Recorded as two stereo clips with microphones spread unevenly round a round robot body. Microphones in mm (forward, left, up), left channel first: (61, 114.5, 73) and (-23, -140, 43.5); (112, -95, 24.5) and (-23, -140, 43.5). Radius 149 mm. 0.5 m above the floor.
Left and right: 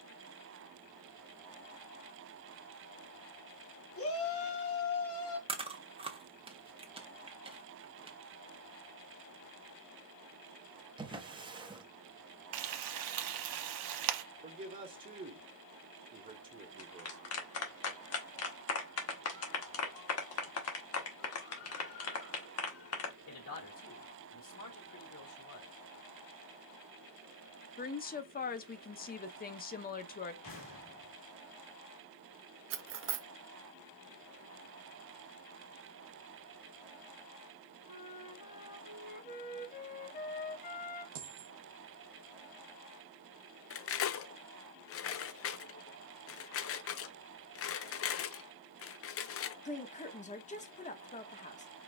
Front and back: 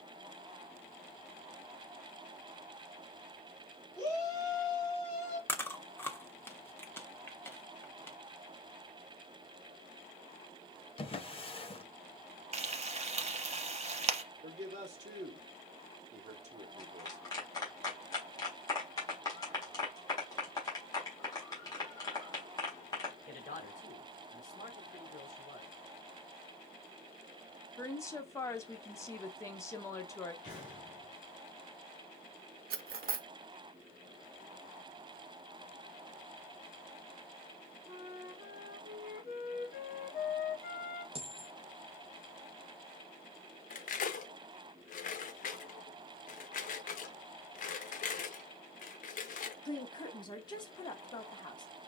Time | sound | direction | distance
4.0 | a shout | 80° left | 1.4 m
5.5 | chewing | 45° right | 1.2 m
11.0 | a drawer | 35° right | 0.9 m
12.5 | frying | 125° right | 0.7 m
14.4 | a man speaking | 145° right | 1.0 m
16.8 | a clap | 70° left | 1.4 m
23.3 | a man speaking | 55° left | 2 m
27.8 | a woman speaking | 40° left | 0.7 m
30.4 | an explosion | 70° left | 3 m
32.7 | cutlery clinking | 150° right | 0.7 m
37.9 | a flute | 15° left | 1.5 m
41.1 | a dropped coin | 110° right | 0.9 m
43.7 | cutlery clinking | 30° left | 0.5 m
49.6 | a woman speaking | 15° left | 1.1 m